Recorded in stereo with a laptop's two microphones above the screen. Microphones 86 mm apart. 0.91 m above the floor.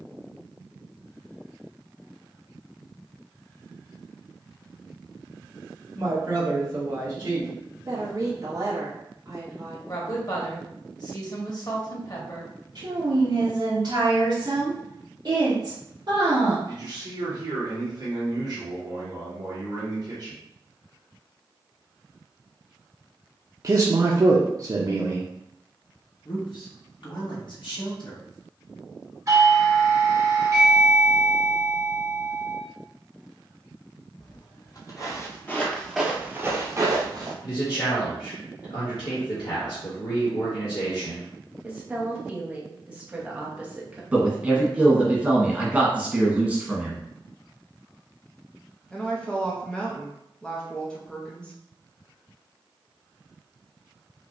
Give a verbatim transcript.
My brother is a wise chief. Better read the letter, I advised. Rub with butter, season with salt and pepper. Chewing isn't tiresome. It's fun. Did you see or hear anything unusual going on while you were in the kitchen? Kiss my foot, said Mealy. Roofs, dwellings, shelter. It is a challenge to undertake the task of reorganization. His fellow feeling is for the opposite. But with every ill that befell me, I got the spear loosed from him. And I fell off the mountain, laughed Walter Perkins.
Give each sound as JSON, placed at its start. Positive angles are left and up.
{"t": 6.0, "sound": "a woman speaking", "side_deg": -35, "distance_m": 1.8}
{"t": 7.8, "sound": "a woman speaking", "side_deg": -40, "distance_m": 0.9}
{"t": 9.9, "sound": "a woman speaking", "side_deg": 50, "distance_m": 1.3}
{"t": 12.8, "sound": "a woman speaking", "side_deg": -55, "distance_m": 1.1}
{"t": 16.7, "sound": "a man speaking", "side_deg": -50, "distance_m": 1.8}
{"t": 23.6, "sound": "a man speaking", "side_deg": -45, "distance_m": 0.5}
{"t": 26.2, "sound": "a man speaking", "side_deg": 65, "distance_m": 1.3}
{"t": 29.3, "sound": "a doorbell", "side_deg": -40, "distance_m": 1.7}
{"t": 34.2, "sound": "footsteps", "side_deg": 55, "distance_m": 1.6}
{"t": 37.4, "sound": "a man speaking", "side_deg": 60, "distance_m": 1.0}
{"t": 41.6, "sound": "a woman speaking", "side_deg": -15, "distance_m": 0.8}
{"t": 44.1, "sound": "a man speaking", "side_deg": -15, "distance_m": 1.1}
{"t": 48.9, "sound": "a woman speaking", "side_deg": 10, "distance_m": 0.5}